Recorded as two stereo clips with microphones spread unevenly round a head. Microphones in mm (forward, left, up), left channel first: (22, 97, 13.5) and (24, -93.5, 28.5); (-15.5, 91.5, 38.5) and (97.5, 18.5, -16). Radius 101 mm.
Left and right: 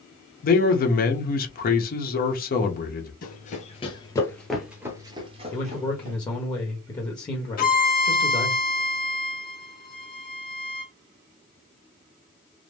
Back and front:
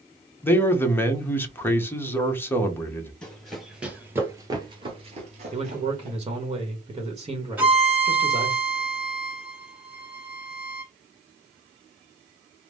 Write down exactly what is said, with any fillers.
They are the men whose praises are celebrated. He went to work in his own way because it seemed right, just as I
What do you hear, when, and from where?
0.4 s a man speaking: 60° left, 1.2 m
3.2 s running footsteps: 105° left, 1.4 m; by 6.2 s 80° right, 1.6 m
5.5 s a man speaking: 20° left, 1.1 m
7.6 s a violin: 45° left, 1.7 m